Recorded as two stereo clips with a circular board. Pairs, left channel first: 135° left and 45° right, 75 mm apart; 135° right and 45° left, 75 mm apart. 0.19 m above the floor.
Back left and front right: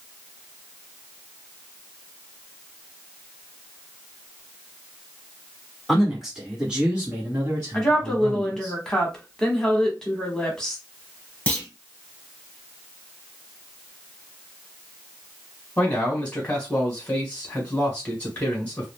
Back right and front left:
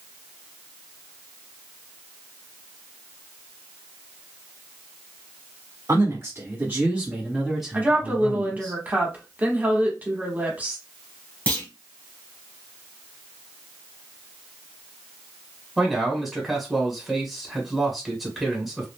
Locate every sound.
5.9 s a man speaking: 45° left, 1.3 m; by 8.7 s 70° right, 1.3 m
7.7 s a woman speaking: 65° left, 1.0 m
11.5 s a clunk: 175° right, 1.3 m
15.8 s a man speaking: 125° left, 1.0 m